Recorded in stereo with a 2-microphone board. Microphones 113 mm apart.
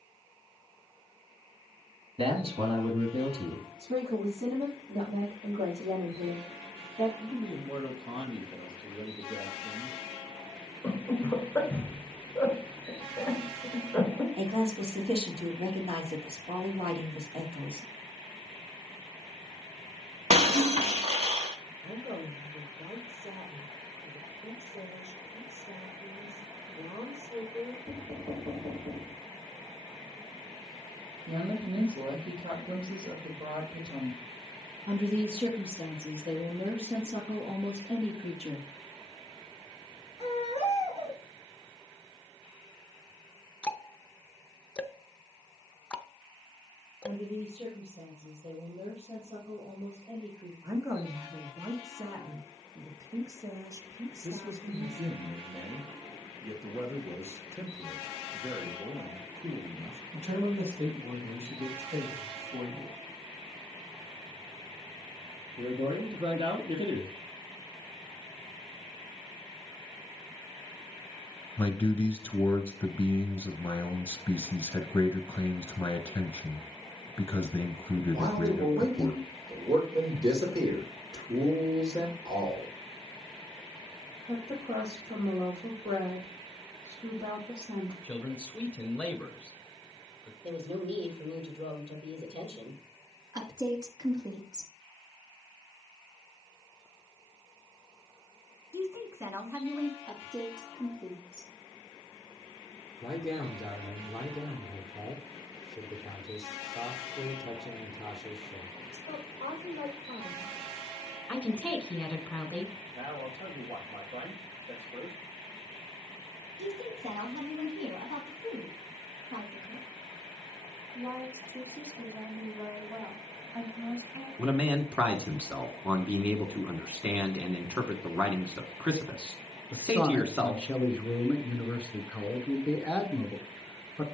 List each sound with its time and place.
2.2 s a man speaking: 60° right (ahead or behind), 2.5 m
3.8 s a woman speaking: 55° right (ahead or behind), 5.5 m
7.2 s a man speaking: 45° right (ahead or behind), 3 m
10.8 s laughter: 15° left (ahead or behind), 1.5 m
14.4 s a woman speaking: 55° right (ahead or behind), 3 m
20.3 s breaking glass: 80° right, 1.1 m
21.8 s a woman speaking: 65° right (ahead or behind), 4 m
27.9 s knocking: 40° right (ahead or behind), 4.5 m
31.3 s a woman speaking: 50° right (ahead or behind), 1.9 m
34.9 s a woman speaking: 55° right (ahead or behind), 2.5 m
40.2 s a baby crying: 60° right (ahead or behind), 4.5 m
43.6 s ticking: 10° left (ahead or behind), 0.6 m
47.0 s a woman speaking: 65° right (ahead or behind), 4 m
50.6 s a woman speaking: 25° right (ahead or behind), 1.9 m
54.2 s a man speaking: 25° right (ahead or behind), 2 m
60.1 s a man speaking: 65° right (ahead or behind), 5 m
65.6 s a man speaking: 55° right (ahead or behind), 2 m
71.6 s a man speaking: 20° left (ahead or behind), 1.3 m
78.1 s a man speaking: 45° right (ahead or behind), 4 m
84.3 s a woman speaking: 40° right (ahead or behind), 4 m
88.0 s a man speaking: 10° left (ahead or behind), 1.5 m
90.4 s a woman speaking: 60° right (ahead or behind), 3.5 m
93.3 s a woman speaking: 40° right (ahead or behind), 2.5 m
98.7 s a woman speaking: 25° right (ahead or behind), 1.3 m
100.0 s a woman speaking: 20° right (ahead or behind), 2.5 m
103.0 s a man speaking: 10° right (ahead or behind), 2.5 m
108.9 s a woman speaking: 65° right (ahead or behind), 6 m
111.3 s a woman speaking: 10° left (ahead or behind), 1.6 m
112.9 s a man speaking: 60° right (ahead or behind), 5.5 m
116.6 s a woman speaking: 50° right (ahead or behind), 5 m
121.0 s a woman speaking: 20° right (ahead or behind), 1.3 m
124.4 s a man speaking: 10° right (ahead or behind), 1.2 m
129.7 s a man speaking: 10° left (ahead or behind), 1.1 m